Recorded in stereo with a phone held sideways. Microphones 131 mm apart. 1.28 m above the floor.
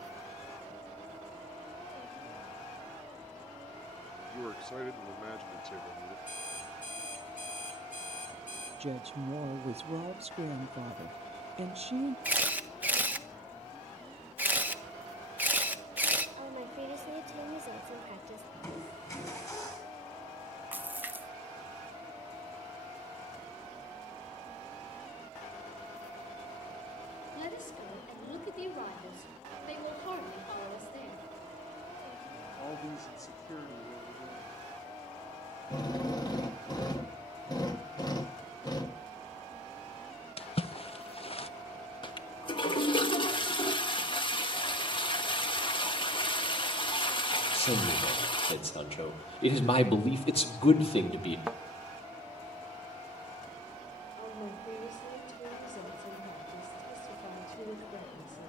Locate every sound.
4.3 s a man speaking: 5° left (ahead or behind), 1.0 m
6.3 s an alarm clock: 85° left, 9.5 m
8.8 s a woman speaking: 55° right (ahead or behind), 0.6 m
12.2 s a camera shutter: 15° right (ahead or behind), 1.3 m
16.4 s a woman speaking: 60° right (ahead or behind), 1.0 m
18.5 s crushing: 25° left (ahead or behind), 7 m
20.7 s a splash: 15° right (ahead or behind), 0.7 m
27.4 s a woman speaking: 80° left, 3 m
32.6 s a man speaking: 25° left (ahead or behind), 1.5 m
35.7 s a drill: 30° left (ahead or behind), 1.2 m
40.4 s a splash: 50° left (ahead or behind), 0.8 m
42.0 s a toilet flushing: 40° left (ahead or behind), 1.5 m
47.5 s a man speaking: 45° left (ahead or behind), 3 m
51.5 s a thud: 5° right (ahead or behind), 0.6 m
54.2 s a woman speaking: 70° left (ahead or behind), 5 m